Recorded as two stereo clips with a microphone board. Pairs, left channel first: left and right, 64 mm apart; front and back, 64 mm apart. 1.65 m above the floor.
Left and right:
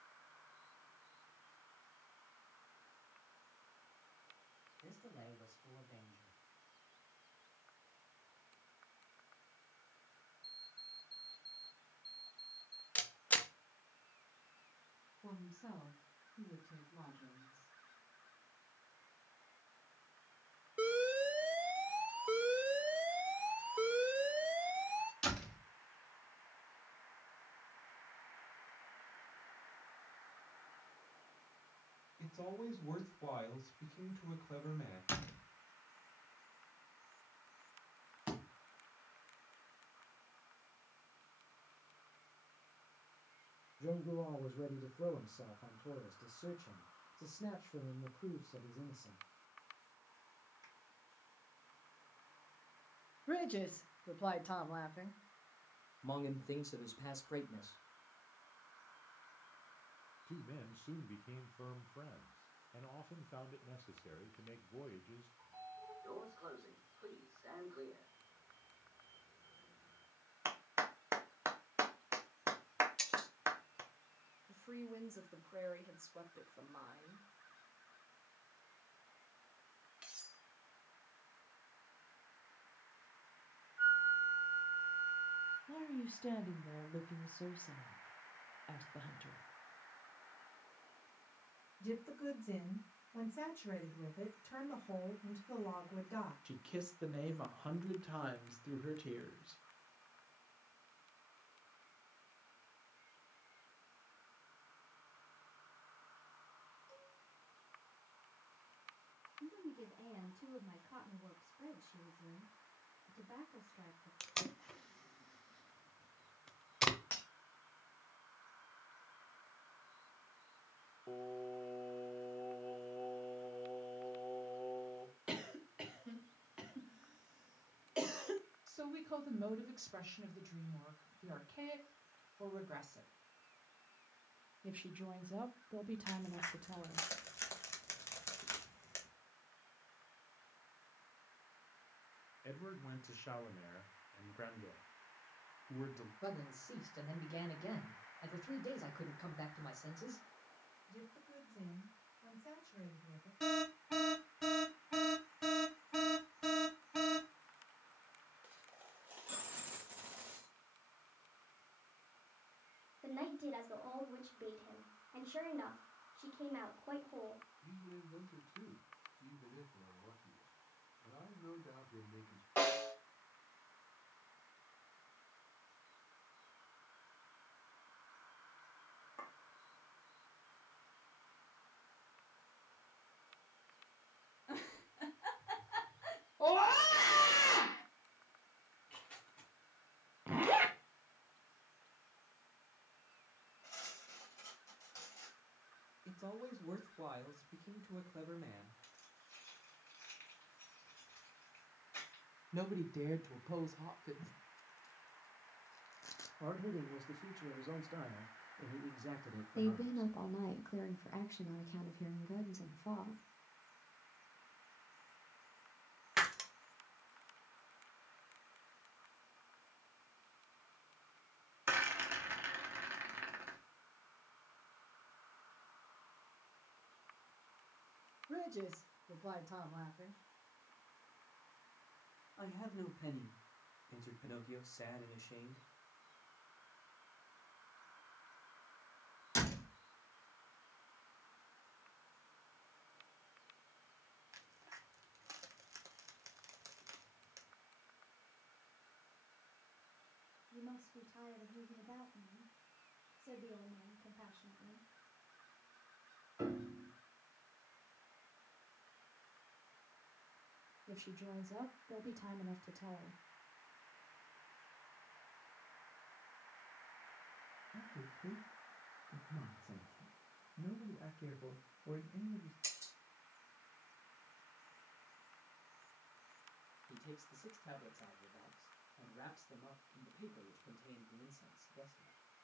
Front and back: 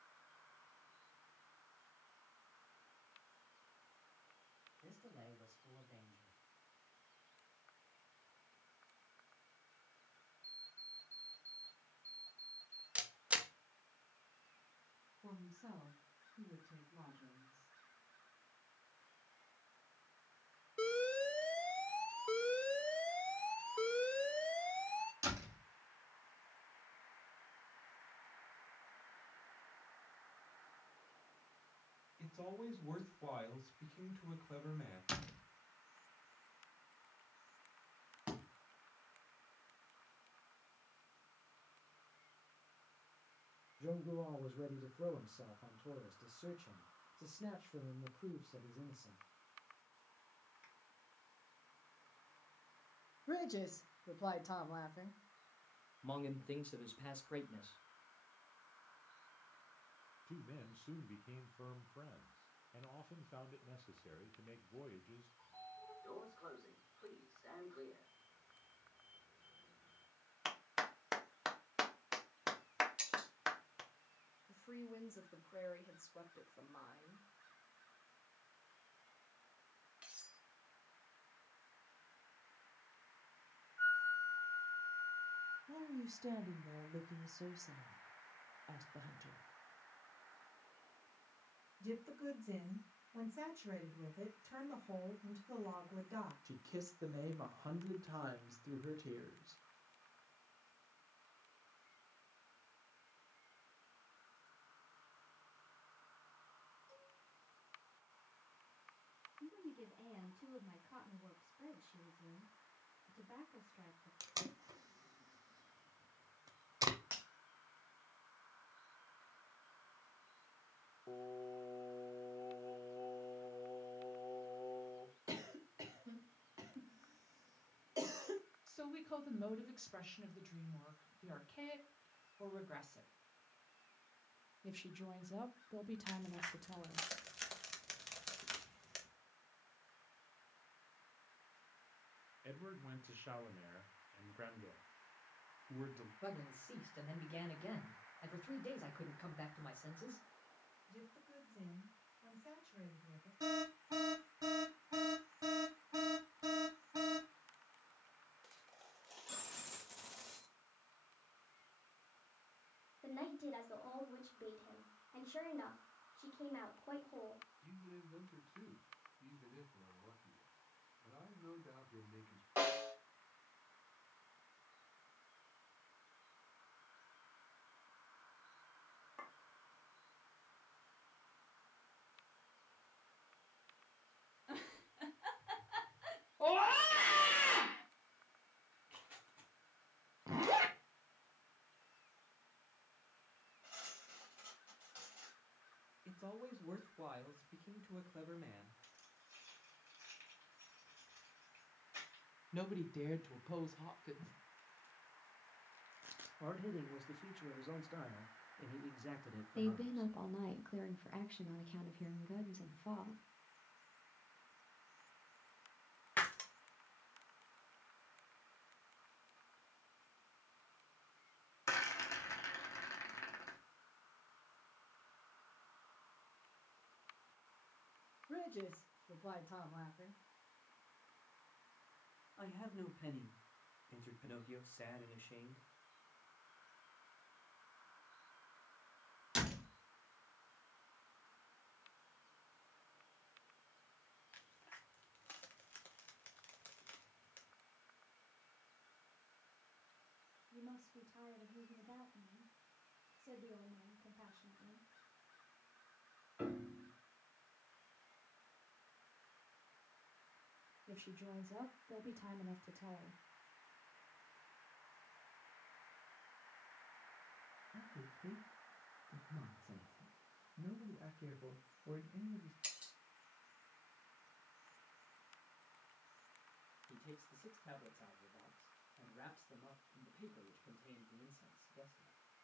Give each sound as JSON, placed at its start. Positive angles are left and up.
{"t": 4.8, "sound": "a man speaking", "azimuth_deg": 135, "distance_m": 2.5}
{"t": 10.4, "sound": "an alarm clock", "azimuth_deg": 15, "distance_m": 1.0}
{"t": 12.9, "sound": "a camera shutter", "azimuth_deg": 130, "distance_m": 0.5}
{"t": 15.2, "sound": "a woman speaking", "azimuth_deg": 140, "distance_m": 1.9}
{"t": 20.8, "sound": "an alarm", "azimuth_deg": -45, "distance_m": 0.5}
{"t": 25.2, "sound": "a door slam", "azimuth_deg": 165, "distance_m": 1.8}
{"t": 32.2, "sound": "a man speaking", "azimuth_deg": 80, "distance_m": 2.0}
{"t": 35.1, "sound": "a door slam", "azimuth_deg": 75, "distance_m": 0.6}
{"t": 38.3, "sound": "a thud", "azimuth_deg": -140, "distance_m": 1.7}
{"t": 43.8, "sound": "a man speaking", "azimuth_deg": 105, "distance_m": 0.7}
{"t": 50.6, "sound": "a finger snap", "azimuth_deg": -110, "distance_m": 1.7}
{"t": 53.3, "sound": "a man speaking", "azimuth_deg": 20, "distance_m": 0.7}
{"t": 56.0, "sound": "a man speaking", "azimuth_deg": 70, "distance_m": 0.8}
{"t": 60.3, "sound": "a man speaking", "azimuth_deg": 60, "distance_m": 0.6}
{"t": 65.4, "sound": "a sliding door", "azimuth_deg": -65, "distance_m": 1.9}
{"t": 70.5, "sound": "a clap", "azimuth_deg": -100, "distance_m": 0.7}
{"t": 73.0, "sound": "breaking glass", "azimuth_deg": 150, "distance_m": 0.8}
{"t": 74.5, "sound": "a woman speaking", "azimuth_deg": -45, "distance_m": 1.0}
{"t": 80.0, "sound": "cutlery clinking", "azimuth_deg": -145, "distance_m": 0.7}
{"t": 83.8, "sound": "a flute", "azimuth_deg": -40, "distance_m": 0.6}
{"t": 85.7, "sound": "a woman speaking", "azimuth_deg": 155, "distance_m": 0.7}
{"t": 91.8, "sound": "a woman speaking", "azimuth_deg": 140, "distance_m": 1.7}
{"t": 96.5, "sound": "a man speaking", "azimuth_deg": -165, "distance_m": 1.0}
{"t": 106.9, "sound": "a cowbell", "azimuth_deg": 135, "distance_m": 3.0}
{"t": 109.4, "sound": "a woman speaking", "azimuth_deg": -120, "distance_m": 1.1}
{"t": 114.2, "sound": "tape being pulled", "azimuth_deg": 170, "distance_m": 0.6}
{"t": 117.1, "sound": "breaking glass", "azimuth_deg": 140, "distance_m": 1.3}
{"t": 121.1, "sound": "singing", "azimuth_deg": 20, "distance_m": 0.6}
{"t": 125.3, "sound": "a cough", "azimuth_deg": -165, "distance_m": 1.5}
{"t": 128.7, "sound": "a woman speaking", "azimuth_deg": -80, "distance_m": 1.4}
{"t": 134.6, "sound": "a woman speaking", "azimuth_deg": -95, "distance_m": 0.5}
{"t": 136.1, "sound": "a crack", "azimuth_deg": 85, "distance_m": 0.9}
{"t": 142.4, "sound": "a man speaking", "azimuth_deg": 130, "distance_m": 0.7}
{"t": 146.2, "sound": "a man speaking", "azimuth_deg": 65, "distance_m": 1.5}
{"t": 150.9, "sound": "a woman speaking", "azimuth_deg": 105, "distance_m": 2.5}
{"t": 153.4, "sound": "an alarm", "azimuth_deg": 175, "distance_m": 1.0}
{"t": 158.4, "sound": "a dropped coin", "azimuth_deg": -90, "distance_m": 1.0}
{"t": 163.0, "sound": "a woman speaking", "azimuth_deg": -45, "distance_m": 1.6}
{"t": 167.6, "sound": "a man speaking", "azimuth_deg": 105, "distance_m": 1.4}
{"t": 172.6, "sound": "a snare drum", "azimuth_deg": 135, "distance_m": 1.8}
{"t": 179.2, "sound": "a clink", "azimuth_deg": 95, "distance_m": 1.6}
{"t": 184.5, "sound": "a giggle", "azimuth_deg": 115, "distance_m": 1.4}
{"t": 186.4, "sound": "a scream", "azimuth_deg": 65, "distance_m": 0.6}
{"t": 188.7, "sound": "tearing paper", "azimuth_deg": 140, "distance_m": 1.4}
{"t": 190.3, "sound": "a zipper", "azimuth_deg": -150, "distance_m": 0.7}
{"t": 193.6, "sound": "cutlery clinking", "azimuth_deg": 120, "distance_m": 2.5}
{"t": 196.1, "sound": "a man speaking", "azimuth_deg": -120, "distance_m": 1.3}
{"t": 198.8, "sound": "keys jangling", "azimuth_deg": 135, "distance_m": 2.5}
{"t": 202.5, "sound": "a woman speaking", "azimuth_deg": -75, "distance_m": 0.9}
{"t": 204.2, "sound": "tape being pulled", "azimuth_deg": 125, "distance_m": 0.5}
{"t": 206.4, "sound": "a man speaking", "azimuth_deg": -95, "distance_m": 0.9}
{"t": 209.6, "sound": "a woman speaking", "azimuth_deg": 70, "distance_m": 0.8}
{"t": 216.2, "sound": "breaking glass", "azimuth_deg": -10, "distance_m": 0.9}
{"t": 221.7, "sound": "a rattle", "azimuth_deg": -35, "distance_m": 1.0}
{"t": 228.3, "sound": "a man speaking", "azimuth_deg": -60, "distance_m": 0.7}
{"t": 232.4, "sound": "a man speaking", "azimuth_deg": 60, "distance_m": 0.9}
{"t": 239.3, "sound": "a door slam", "azimuth_deg": 105, "distance_m": 1.2}
{"t": 244.3, "sound": "a crack", "azimuth_deg": -60, "distance_m": 0.7}
{"t": 250.5, "sound": "a woman speaking", "azimuth_deg": -150, "distance_m": 1.3}
{"t": 256.4, "sound": "a piano", "azimuth_deg": -115, "distance_m": 0.9}
{"t": 260.9, "sound": "a woman speaking", "azimuth_deg": -125, "distance_m": 1.0}
{"t": 267.7, "sound": "a man speaking", "azimuth_deg": 150, "distance_m": 1.4}
{"t": 272.6, "sound": "breaking glass", "azimuth_deg": -115, "distance_m": 1.1}
{"t": 276.9, "sound": "a man speaking", "azimuth_deg": 65, "distance_m": 1.6}